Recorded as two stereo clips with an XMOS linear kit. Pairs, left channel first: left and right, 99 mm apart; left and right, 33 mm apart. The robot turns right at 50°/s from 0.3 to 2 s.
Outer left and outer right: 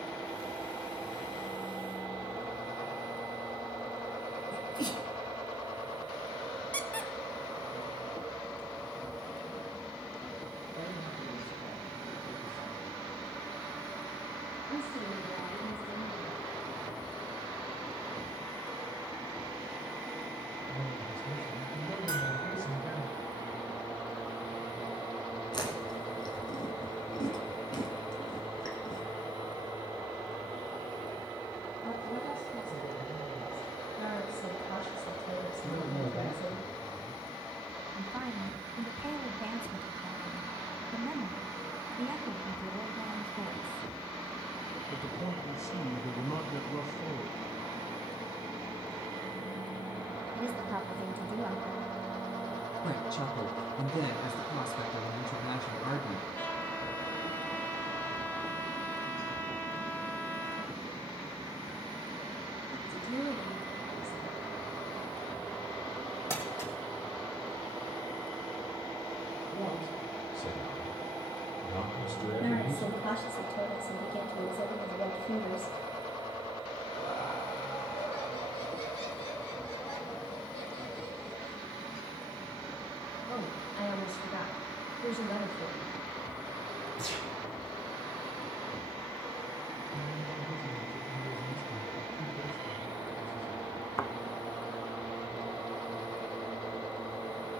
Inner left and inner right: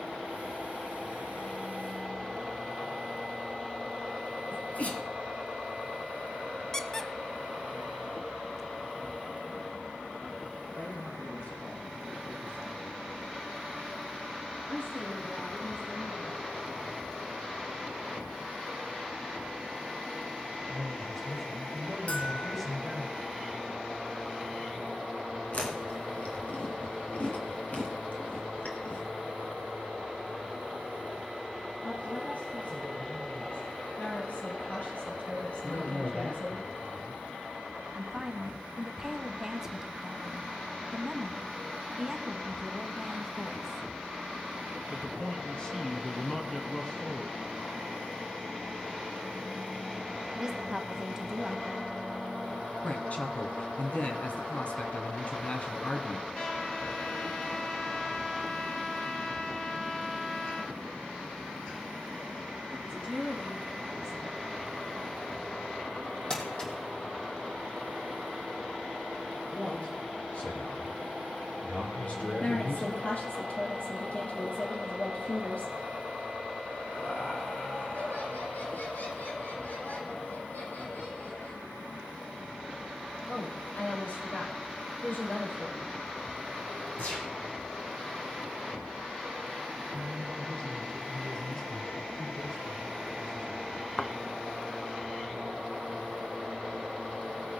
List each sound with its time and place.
4.5 s a sneeze: 50° left (ahead or behind), 1.7 m
6.7 s a squeak: 15° left (ahead or behind), 0.7 m
10.8 s a man speaking: 80° left, 9.5 m
14.7 s a woman speaking: 60° left (ahead or behind), 2.5 m
20.7 s a man speaking: 10° left (ahead or behind), 4 m
22.1 s a bell: 50° left (ahead or behind), 1.9 m
25.5 s chewing: 50° left (ahead or behind), 1.9 m
31.8 s a woman speaking: 50° left (ahead or behind), 5.5 m
34.0 s a woman speaking: 50° left (ahead or behind), 4.5 m
35.6 s a man speaking: 65° left (ahead or behind), 9.5 m
38.0 s a woman speaking: 20° right (ahead or behind), 1.3 m
44.9 s a man speaking: 30° left (ahead or behind), 1.5 m
50.4 s a woman speaking: 20° right (ahead or behind), 1.0 m
52.8 s a woman speaking: 45° left (ahead or behind), 1.7 m
56.3 s a trumpet: 20° left (ahead or behind), 1.7 m
62.7 s a woman speaking: 30° left (ahead or behind), 4 m
66.3 s crumpling: 25° left (ahead or behind), 3 m
69.5 s a man speaking: 50° left (ahead or behind), 3.5 m
72.4 s a woman speaking: 55° left (ahead or behind), 3.5 m
76.9 s laughter: 80° left, 8.5 m
83.3 s a woman speaking: 80° left, 6 m
87.0 s a gunshot: 70° left (ahead or behind), 6.5 m
89.9 s a man speaking: 20° left (ahead or behind), 2.5 m
94.0 s a thud: 30° left (ahead or behind), 0.6 m